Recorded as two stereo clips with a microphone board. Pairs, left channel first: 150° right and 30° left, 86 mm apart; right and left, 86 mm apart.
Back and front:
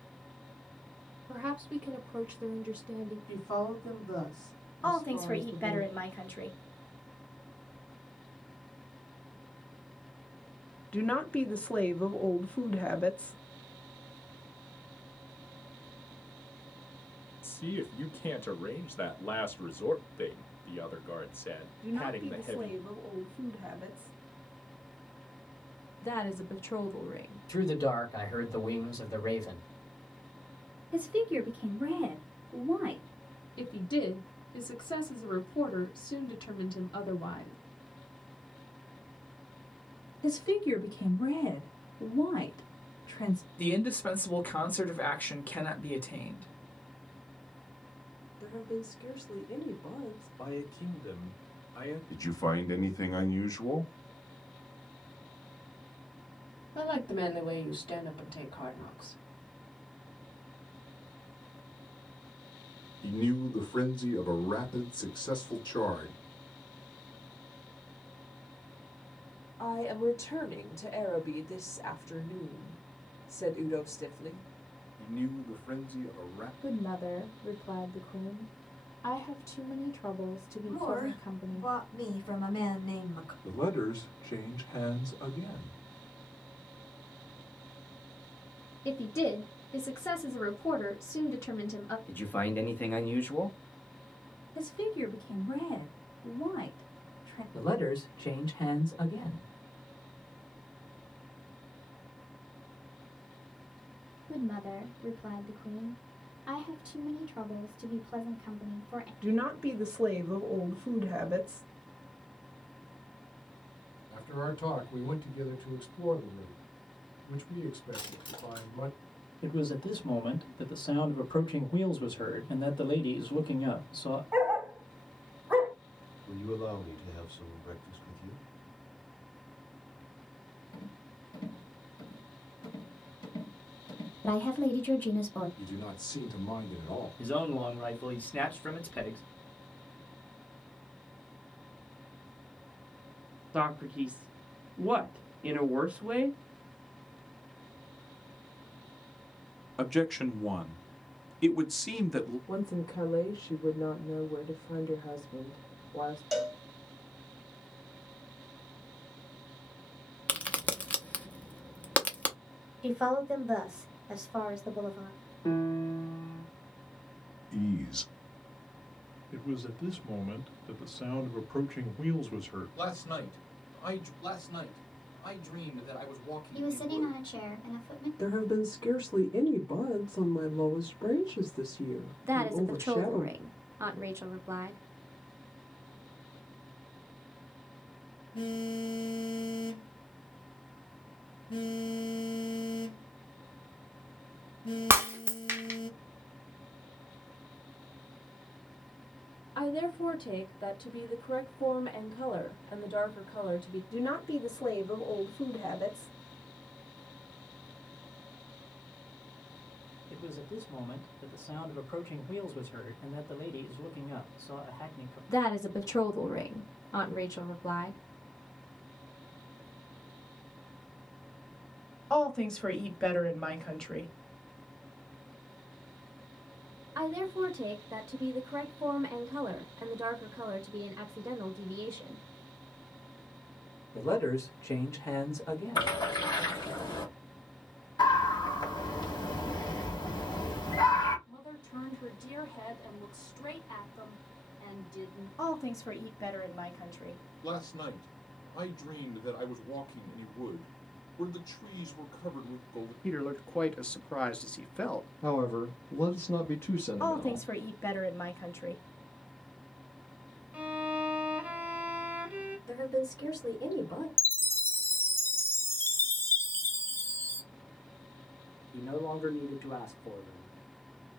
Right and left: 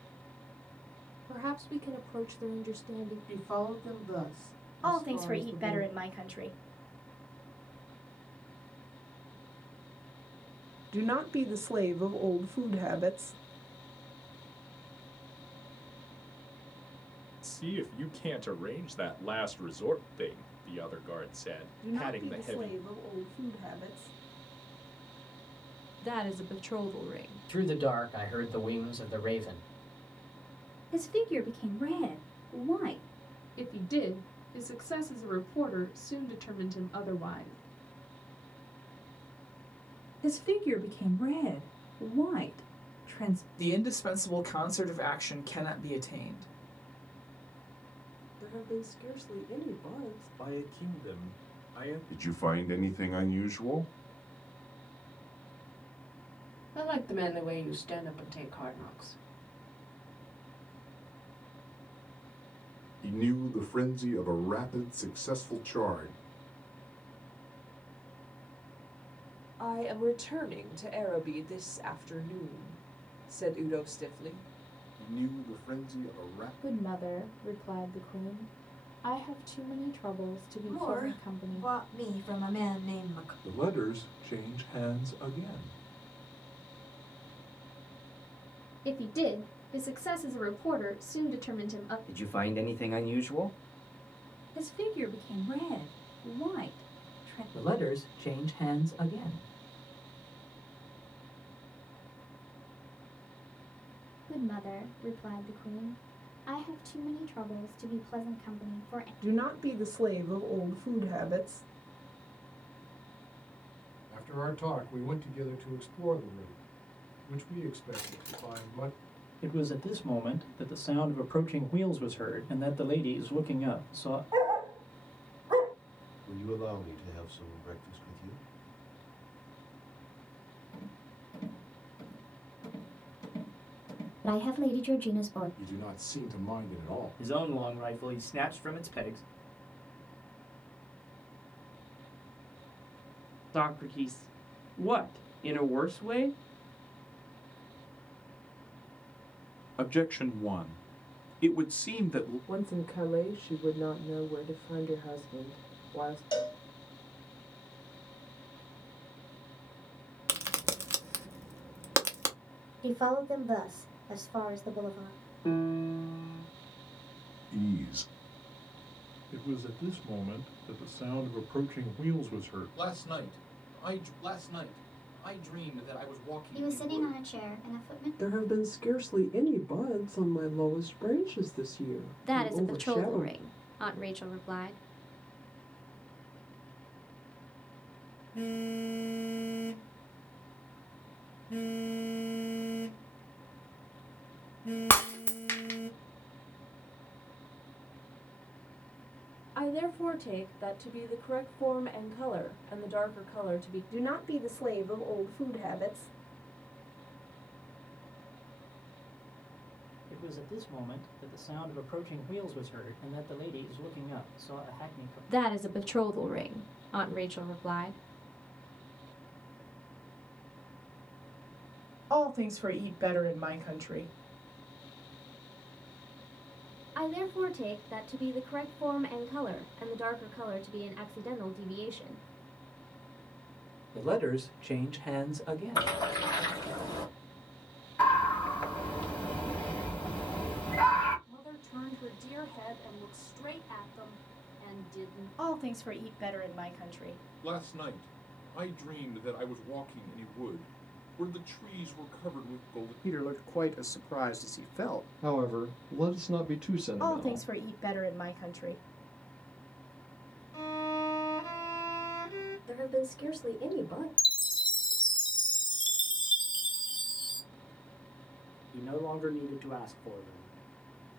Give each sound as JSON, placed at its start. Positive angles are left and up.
{"t": 1.3, "sound": "a woman speaking", "azimuth_deg": 90, "distance_m": 0.8}
{"t": 3.3, "sound": "a woman speaking", "azimuth_deg": -165, "distance_m": 1.9}
{"t": 4.8, "sound": "a woman speaking", "azimuth_deg": 155, "distance_m": 1.1}
{"t": 10.9, "sound": "a woman speaking", "azimuth_deg": 140, "distance_m": 0.7}
{"t": 17.4, "sound": "a man speaking", "azimuth_deg": -175, "distance_m": 0.7}
{"t": 21.8, "sound": "a woman speaking", "azimuth_deg": 85, "distance_m": 1.1}
{"t": 26.0, "sound": "a woman speaking", "azimuth_deg": 180, "distance_m": 0.8}
{"t": 27.5, "sound": "a man speaking", "azimuth_deg": -115, "distance_m": 1.8}
{"t": 30.9, "sound": "a woman speaking", "azimuth_deg": -20, "distance_m": 0.9}
{"t": 33.6, "sound": "a woman speaking", "azimuth_deg": -135, "distance_m": 1.4}
{"t": 40.2, "sound": "a woman speaking", "azimuth_deg": -140, "distance_m": 1.3}
{"t": 43.6, "sound": "a man speaking", "azimuth_deg": -95, "distance_m": 0.9}
{"t": 48.4, "sound": "a woman speaking", "azimuth_deg": -125, "distance_m": 1.4}
{"t": 50.4, "sound": "a man speaking", "azimuth_deg": -130, "distance_m": 1.4}
{"t": 52.1, "sound": "a man speaking", "azimuth_deg": -130, "distance_m": 0.7}
{"t": 56.8, "sound": "a woman speaking", "azimuth_deg": -165, "distance_m": 1.7}
{"t": 63.0, "sound": "a man speaking", "azimuth_deg": -160, "distance_m": 2.0}
{"t": 69.6, "sound": "a woman speaking", "azimuth_deg": 170, "distance_m": 1.5}
{"t": 75.0, "sound": "a man speaking", "azimuth_deg": -85, "distance_m": 1.0}
{"t": 76.6, "sound": "a woman speaking", "azimuth_deg": -110, "distance_m": 1.4}
{"t": 80.7, "sound": "a woman speaking", "azimuth_deg": -160, "distance_m": 1.9}
{"t": 83.4, "sound": "a man speaking", "azimuth_deg": -135, "distance_m": 1.6}
{"t": 88.8, "sound": "a woman speaking", "azimuth_deg": -120, "distance_m": 1.1}
{"t": 92.1, "sound": "a man speaking", "azimuth_deg": -115, "distance_m": 0.6}
{"t": 94.5, "sound": "a woman speaking", "azimuth_deg": -140, "distance_m": 1.9}
{"t": 97.5, "sound": "a man speaking", "azimuth_deg": -135, "distance_m": 1.5}
{"t": 104.3, "sound": "a woman speaking", "azimuth_deg": -20, "distance_m": 0.9}
{"t": 109.2, "sound": "a woman speaking", "azimuth_deg": 100, "distance_m": 0.9}
{"t": 114.1, "sound": "a man speaking", "azimuth_deg": -165, "distance_m": 2.0}
{"t": 117.9, "sound": "crushing", "azimuth_deg": -150, "distance_m": 1.4}
{"t": 119.4, "sound": "a man speaking", "azimuth_deg": -150, "distance_m": 1.2}
{"t": 124.3, "sound": "a dog barking", "azimuth_deg": 100, "distance_m": 0.8}
{"t": 126.3, "sound": "a man speaking", "azimuth_deg": -155, "distance_m": 2.0}
{"t": 130.7, "sound": "a rattle", "azimuth_deg": -130, "distance_m": 1.3}
{"t": 134.2, "sound": "a woman speaking", "azimuth_deg": -130, "distance_m": 1.1}
{"t": 135.6, "sound": "a man speaking", "azimuth_deg": -130, "distance_m": 1.5}
{"t": 137.2, "sound": "a man speaking", "azimuth_deg": -105, "distance_m": 1.0}
{"t": 143.5, "sound": "a man speaking", "azimuth_deg": -20, "distance_m": 0.6}
{"t": 149.8, "sound": "a man speaking", "azimuth_deg": -65, "distance_m": 0.6}
{"t": 152.5, "sound": "a woman speaking", "azimuth_deg": -145, "distance_m": 1.0}
{"t": 156.3, "sound": "a cowbell", "azimuth_deg": -60, "distance_m": 0.7}
{"t": 160.3, "sound": "a crack", "azimuth_deg": 140, "distance_m": 0.6}
{"t": 162.8, "sound": "a woman speaking", "azimuth_deg": 110, "distance_m": 1.1}
{"t": 165.4, "sound": "a piano", "azimuth_deg": -120, "distance_m": 1.4}
{"t": 167.5, "sound": "a man speaking", "azimuth_deg": 135, "distance_m": 0.7}
{"t": 169.3, "sound": "a man speaking", "azimuth_deg": 120, "distance_m": 0.7}
{"t": 172.8, "sound": "a man speaking", "azimuth_deg": -105, "distance_m": 1.3}
{"t": 174.2, "sound": "a man speaking", "azimuth_deg": -125, "distance_m": 2.0}
{"t": 176.5, "sound": "a woman speaking", "azimuth_deg": -155, "distance_m": 1.8}
{"t": 178.2, "sound": "a woman speaking", "azimuth_deg": -150, "distance_m": 1.4}
{"t": 182.2, "sound": "a woman speaking", "azimuth_deg": -10, "distance_m": 0.5}
{"t": 188.3, "sound": "a phone buzzing", "azimuth_deg": -160, "distance_m": 0.5}
{"t": 194.9, "sound": "breaking glass", "azimuth_deg": -30, "distance_m": 0.6}
{"t": 199.6, "sound": "a woman speaking", "azimuth_deg": -150, "distance_m": 1.4}
{"t": 203.9, "sound": "a woman speaking", "azimuth_deg": -135, "distance_m": 1.3}
{"t": 210.1, "sound": "a man speaking", "azimuth_deg": -105, "distance_m": 1.5}
{"t": 215.3, "sound": "a woman speaking", "azimuth_deg": -175, "distance_m": 0.9}
{"t": 222.1, "sound": "a woman speaking", "azimuth_deg": 130, "distance_m": 1.1}
{"t": 226.9, "sound": "a woman speaking", "azimuth_deg": 25, "distance_m": 0.7}
{"t": 233.9, "sound": "a man speaking", "azimuth_deg": 175, "distance_m": 1.3}
{"t": 235.8, "sound": "a splash", "azimuth_deg": -130, "distance_m": 1.5}
{"t": 238.0, "sound": "a scream", "azimuth_deg": -160, "distance_m": 1.9}
{"t": 241.3, "sound": "a woman speaking", "azimuth_deg": -135, "distance_m": 2.0}
{"t": 245.4, "sound": "a woman speaking", "azimuth_deg": 180, "distance_m": 1.1}
{"t": 247.4, "sound": "a man speaking", "azimuth_deg": -150, "distance_m": 1.2}
{"t": 253.0, "sound": "a man speaking", "azimuth_deg": -80, "distance_m": 0.5}
{"t": 255.2, "sound": "a man speaking", "azimuth_deg": 165, "distance_m": 0.7}
{"t": 257.0, "sound": "a woman speaking", "azimuth_deg": -110, "distance_m": 0.7}
{"t": 260.5, "sound": "a violin", "azimuth_deg": -45, "distance_m": 0.6}
{"t": 262.7, "sound": "a woman speaking", "azimuth_deg": -115, "distance_m": 1.9}
{"t": 264.2, "sound": "a chime", "azimuth_deg": -90, "distance_m": 0.6}
{"t": 268.7, "sound": "a man speaking", "azimuth_deg": -170, "distance_m": 1.2}